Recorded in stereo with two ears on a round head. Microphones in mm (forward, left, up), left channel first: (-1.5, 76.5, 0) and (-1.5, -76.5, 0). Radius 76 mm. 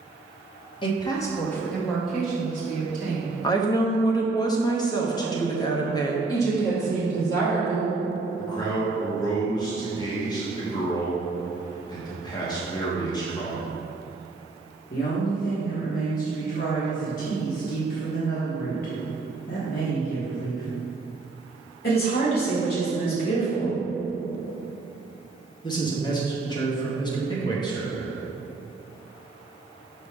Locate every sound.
0.8 s a woman speaking: 30° left (ahead or behind), 0.7 m; by 3.3 s 15° right (ahead or behind), 1.6 m
3.4 s a woman speaking: 25° left (ahead or behind), 0.7 m
6.3 s a woman speaking: 20° left (ahead or behind), 1.4 m
8.4 s a man speaking: 25° left (ahead or behind), 1.0 m
14.9 s a woman speaking: 55° left (ahead or behind), 1.1 m
21.8 s a woman speaking: 60° left (ahead or behind), 1.9 m
25.6 s a man speaking: 25° left (ahead or behind), 1.0 m